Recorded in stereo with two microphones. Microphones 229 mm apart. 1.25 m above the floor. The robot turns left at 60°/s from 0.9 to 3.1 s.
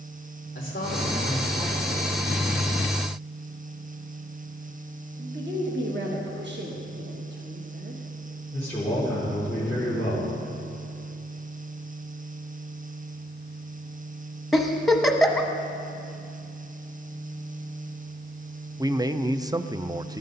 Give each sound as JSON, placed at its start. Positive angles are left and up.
{"t": 0.5, "sound": "a man speaking", "azimuth_deg": 60, "distance_m": 4.0}
{"t": 5.2, "sound": "a woman speaking", "side_deg": -50, "distance_m": 1.5}
{"t": 8.5, "sound": "a man speaking", "side_deg": 10, "distance_m": 3.5}
{"t": 14.5, "sound": "a giggle", "side_deg": 0, "distance_m": 1.0}
{"t": 18.8, "sound": "a man speaking", "side_deg": -15, "distance_m": 0.5}